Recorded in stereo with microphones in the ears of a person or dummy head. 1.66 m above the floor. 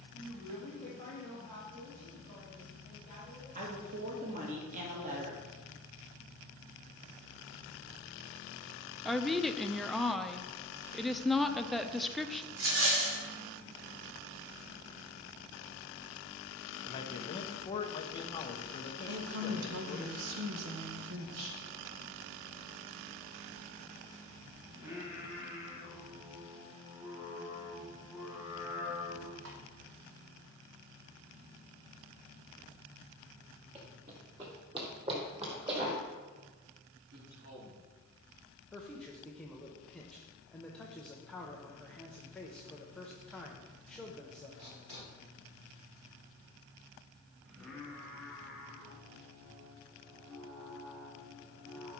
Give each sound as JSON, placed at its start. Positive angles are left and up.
{"t": 0.1, "sound": "a woman speaking", "side_deg": 20, "distance_m": 2.5}
{"t": 1.7, "sound": "a woman speaking", "side_deg": 45, "distance_m": 4.0}
{"t": 3.5, "sound": "a woman speaking", "side_deg": -50, "distance_m": 1.8}
{"t": 9.1, "sound": "a woman speaking", "side_deg": -5, "distance_m": 0.6}
{"t": 12.5, "sound": "a rattle", "side_deg": -65, "distance_m": 2.0}
{"t": 16.9, "sound": "a man speaking", "side_deg": 30, "distance_m": 1.1}
{"t": 19.1, "sound": "a woman speaking", "side_deg": -75, "distance_m": 1.6}
{"t": 24.7, "sound": "singing", "side_deg": -5, "distance_m": 1.1}
{"t": 29.4, "sound": "a snare drum", "side_deg": -70, "distance_m": 1.5}
{"t": 33.8, "sound": "running footsteps", "side_deg": -35, "distance_m": 2.0}
{"t": 37.1, "sound": "a man speaking", "side_deg": -45, "distance_m": 3.5}
{"t": 38.7, "sound": "a man speaking", "side_deg": 10, "distance_m": 0.7}
{"t": 44.6, "sound": "writing", "side_deg": -20, "distance_m": 4.5}
{"t": 47.5, "sound": "singing", "side_deg": 5, "distance_m": 1.6}